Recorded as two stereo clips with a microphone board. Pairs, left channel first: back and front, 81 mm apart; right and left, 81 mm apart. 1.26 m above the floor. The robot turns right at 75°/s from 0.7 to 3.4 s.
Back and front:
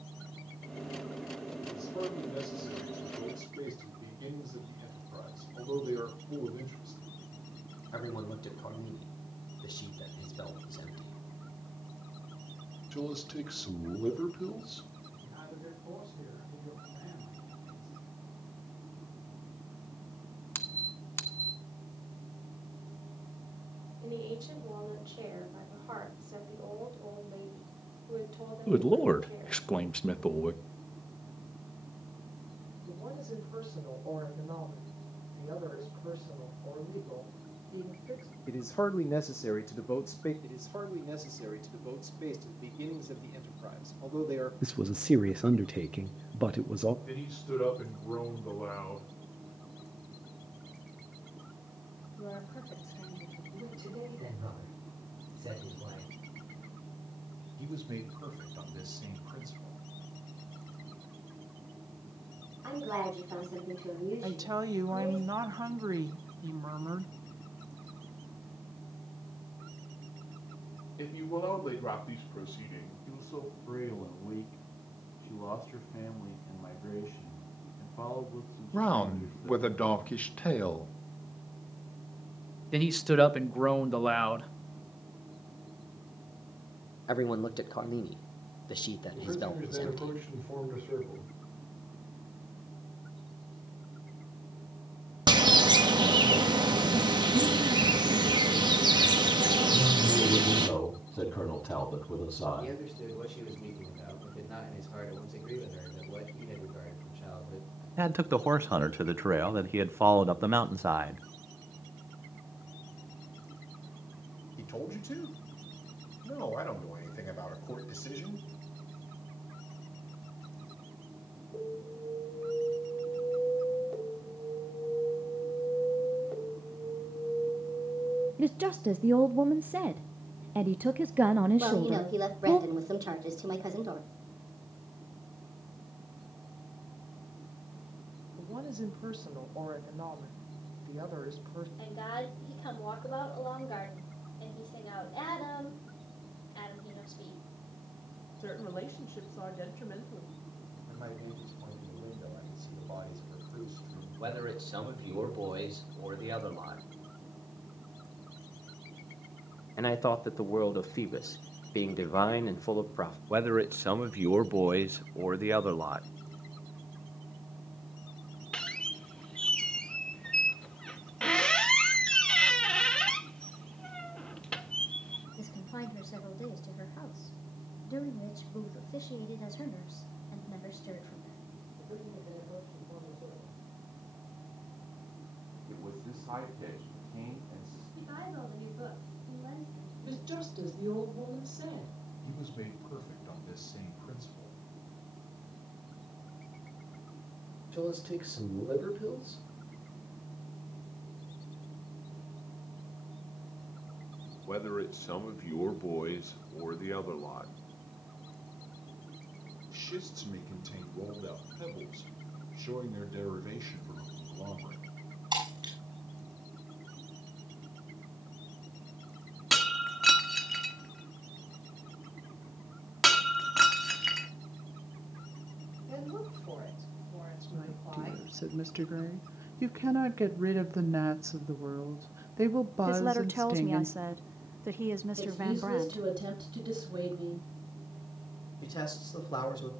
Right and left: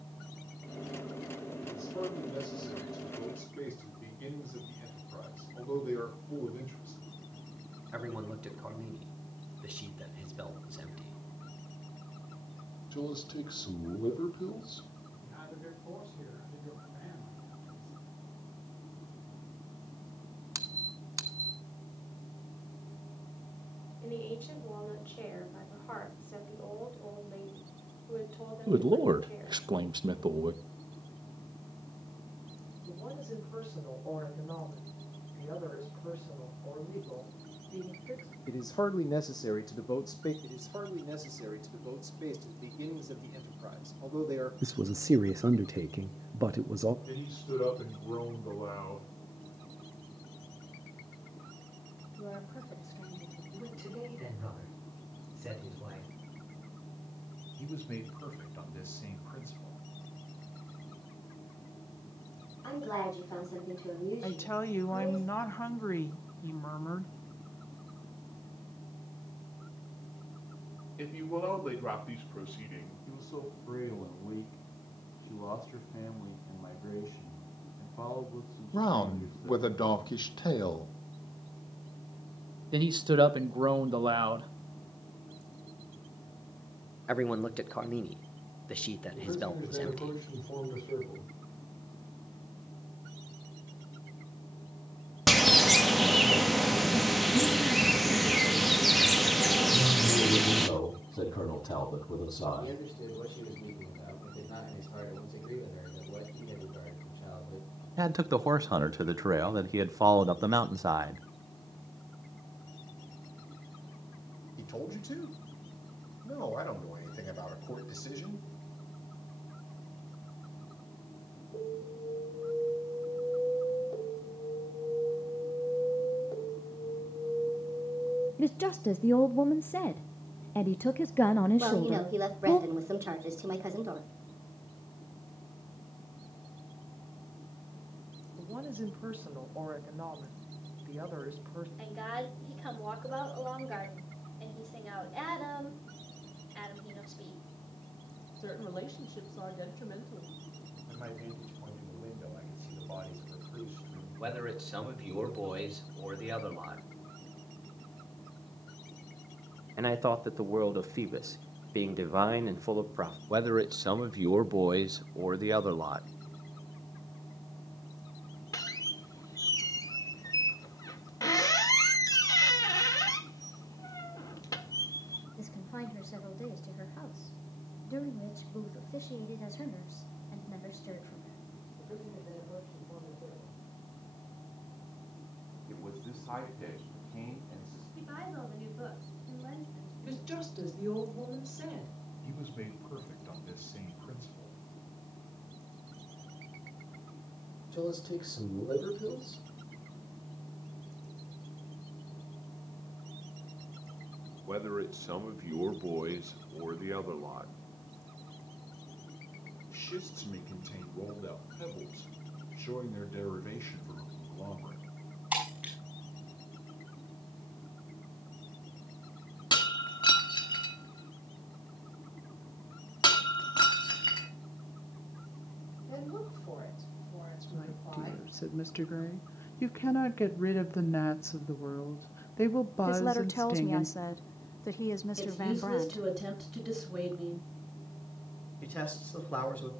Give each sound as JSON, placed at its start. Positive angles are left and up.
{"t": 1.6, "sound": "a man speaking", "azimuth_deg": -160, "distance_m": 10.0}
{"t": 7.9, "sound": "a man speaking", "azimuth_deg": 165, "distance_m": 3.0}
{"t": 12.9, "sound": "a man speaking", "azimuth_deg": -90, "distance_m": 2.0}
{"t": 15.2, "sound": "a man speaking", "azimuth_deg": -15, "distance_m": 9.5}
{"t": 20.6, "sound": "a squeak", "azimuth_deg": 125, "distance_m": 0.9}
{"t": 24.0, "sound": "a woman speaking", "azimuth_deg": -25, "distance_m": 4.0}
{"t": 28.7, "sound": "a man speaking", "azimuth_deg": 100, "distance_m": 0.9}
{"t": 32.9, "sound": "a woman speaking", "azimuth_deg": -25, "distance_m": 8.5}
{"t": 38.5, "sound": "a man speaking", "azimuth_deg": -125, "distance_m": 0.6}
{"t": 40.4, "sound": "a man speaking", "azimuth_deg": 40, "distance_m": 1.8}
{"t": 44.6, "sound": "a man speaking", "azimuth_deg": 70, "distance_m": 0.5}
{"t": 47.0, "sound": "a man speaking", "azimuth_deg": -105, "distance_m": 4.0}
{"t": 52.2, "sound": "a woman speaking", "azimuth_deg": -130, "distance_m": 5.0}
{"t": 53.5, "sound": "a man speaking", "azimuth_deg": 0, "distance_m": 9.0}
{"t": 57.6, "sound": "a man speaking", "azimuth_deg": -30, "distance_m": 3.0}
{"t": 62.6, "sound": "a woman speaking", "azimuth_deg": -50, "distance_m": 7.5}
{"t": 64.2, "sound": "a woman speaking", "azimuth_deg": -35, "distance_m": 1.1}
{"t": 71.0, "sound": "a woman speaking", "azimuth_deg": -160, "distance_m": 2.0}
{"t": 73.1, "sound": "a man speaking", "azimuth_deg": -130, "distance_m": 4.0}
{"t": 78.7, "sound": "a man speaking", "azimuth_deg": -110, "distance_m": 1.1}
{"t": 82.7, "sound": "a man speaking", "azimuth_deg": 90, "distance_m": 0.9}
{"t": 87.1, "sound": "a man speaking", "azimuth_deg": -165, "distance_m": 0.9}
{"t": 89.1, "sound": "a man speaking", "azimuth_deg": -65, "distance_m": 4.5}
{"t": 95.3, "sound": "a bird", "azimuth_deg": 0, "distance_m": 1.0}
{"t": 99.7, "sound": "a man speaking", "azimuth_deg": -105, "distance_m": 6.0}
{"t": 102.6, "sound": "a man speaking", "azimuth_deg": -90, "distance_m": 5.0}
{"t": 108.0, "sound": "a man speaking", "azimuth_deg": 55, "distance_m": 0.7}
{"t": 114.6, "sound": "a man speaking", "azimuth_deg": -130, "distance_m": 2.5}
{"t": 121.5, "sound": "an alarm", "azimuth_deg": -100, "distance_m": 3.5}
{"t": 128.4, "sound": "a woman speaking", "azimuth_deg": -50, "distance_m": 0.5}
{"t": 131.6, "sound": "a woman speaking", "azimuth_deg": 35, "distance_m": 2.0}
{"t": 138.4, "sound": "a woman speaking", "azimuth_deg": 25, "distance_m": 1.6}
{"t": 141.8, "sound": "a woman speaking", "azimuth_deg": -175, "distance_m": 3.5}
{"t": 148.4, "sound": "a woman speaking", "azimuth_deg": -125, "distance_m": 1.9}
{"t": 150.9, "sound": "a man speaking", "azimuth_deg": 20, "distance_m": 4.0}
{"t": 154.2, "sound": "a man speaking", "azimuth_deg": 10, "distance_m": 3.5}
{"t": 159.8, "sound": "a man speaking", "azimuth_deg": 135, "distance_m": 0.8}
{"t": 163.3, "sound": "a man speaking", "azimuth_deg": 60, "distance_m": 0.5}
{"t": 168.5, "sound": "a squeak", "azimuth_deg": -105, "distance_m": 0.8}
{"t": 175.4, "sound": "a woman speaking", "azimuth_deg": -140, "distance_m": 2.5}
{"t": 181.8, "sound": "a man speaking", "azimuth_deg": 0, "distance_m": 5.0}
{"t": 185.7, "sound": "a man speaking", "azimuth_deg": -15, "distance_m": 2.5}
{"t": 187.9, "sound": "a woman speaking", "azimuth_deg": -5, "distance_m": 7.5}
{"t": 190.0, "sound": "a woman speaking", "azimuth_deg": 5, "distance_m": 6.5}
{"t": 192.2, "sound": "a man speaking", "azimuth_deg": -155, "distance_m": 3.5}
{"t": 197.7, "sound": "a man speaking", "azimuth_deg": -65, "distance_m": 4.5}
{"t": 204.5, "sound": "a man speaking", "azimuth_deg": 135, "distance_m": 1.3}
{"t": 209.7, "sound": "a man speaking", "azimuth_deg": -35, "distance_m": 2.5}
{"t": 215.3, "sound": "breaking glass", "azimuth_deg": 15, "distance_m": 6.5}
{"t": 219.5, "sound": "breaking glass", "azimuth_deg": -90, "distance_m": 1.8}
{"t": 225.9, "sound": "a woman speaking", "azimuth_deg": -50, "distance_m": 6.0}
{"t": 227.5, "sound": "a woman speaking", "azimuth_deg": -45, "distance_m": 0.9}
{"t": 232.9, "sound": "a woman speaking", "azimuth_deg": -55, "distance_m": 0.6}
{"t": 235.2, "sound": "a woman speaking", "azimuth_deg": 0, "distance_m": 6.0}
{"t": 238.6, "sound": "a man speaking", "azimuth_deg": -160, "distance_m": 3.5}